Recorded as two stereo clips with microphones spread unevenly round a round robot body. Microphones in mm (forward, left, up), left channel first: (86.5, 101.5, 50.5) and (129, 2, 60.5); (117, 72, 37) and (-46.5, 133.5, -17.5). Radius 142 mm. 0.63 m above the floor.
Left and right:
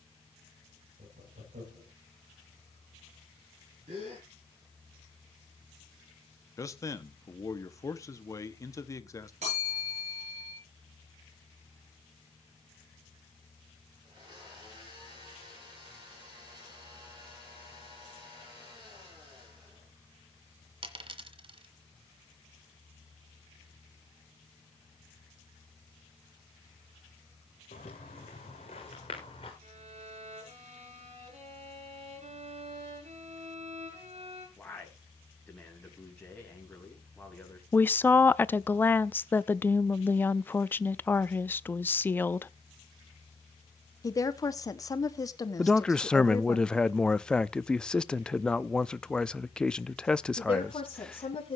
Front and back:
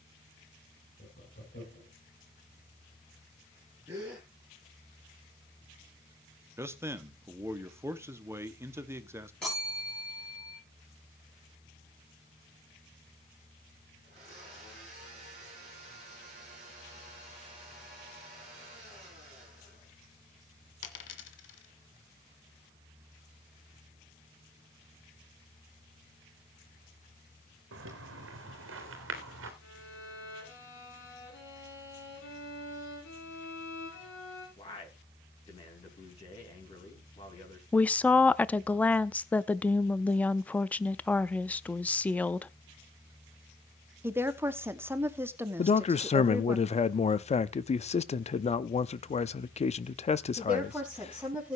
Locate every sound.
1.0 s laughter: 85° right, 6 m
3.9 s a gasp: 120° right, 5.5 m
6.6 s a man speaking: 130° left, 1.1 m
9.4 s a bell: 110° right, 9 m
14.0 s a blender: 135° right, 3.5 m
20.8 s a dropped coin: 30° right, 1.7 m
27.7 s footsteps: 165° left, 3 m; by 29.5 s 175° right, 3 m
29.6 s a violin: 60° right, 5.5 m
34.6 s a man speaking: 35° left, 4 m
37.7 s a woman speaking: 95° left, 0.5 m
44.0 s a woman speaking: 120° left, 1.2 m
45.6 s a man speaking: 40° left, 0.7 m
50.4 s a woman speaking: 80° left, 4.5 m